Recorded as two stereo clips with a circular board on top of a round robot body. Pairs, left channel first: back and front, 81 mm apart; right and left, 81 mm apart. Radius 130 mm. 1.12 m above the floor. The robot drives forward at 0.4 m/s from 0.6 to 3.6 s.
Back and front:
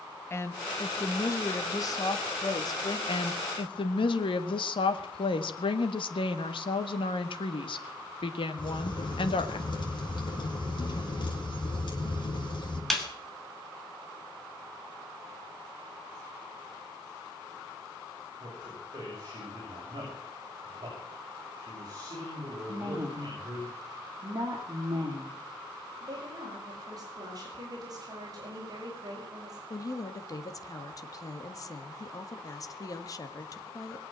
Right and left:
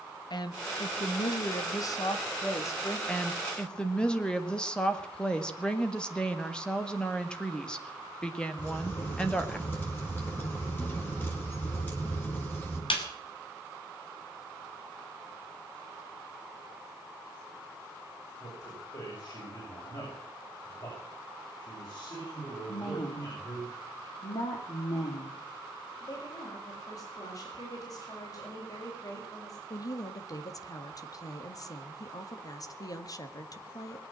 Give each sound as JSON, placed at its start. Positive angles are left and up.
{"t": 0.3, "sound": "a woman speaking", "azimuth_deg": -125, "distance_m": 1.6}
{"t": 3.1, "sound": "a woman speaking", "azimuth_deg": -170, "distance_m": 1.5}
{"t": 8.6, "sound": "a crack", "azimuth_deg": -155, "distance_m": 5.5}
{"t": 12.9, "sound": "a snare drum", "azimuth_deg": -95, "distance_m": 3.0}
{"t": 18.4, "sound": "a man speaking", "azimuth_deg": -50, "distance_m": 7.0}
{"t": 22.7, "sound": "a woman speaking", "azimuth_deg": -55, "distance_m": 3.5}
{"t": 26.0, "sound": "a woman speaking", "azimuth_deg": -45, "distance_m": 5.0}
{"t": 29.7, "sound": "a woman speaking", "azimuth_deg": -135, "distance_m": 1.8}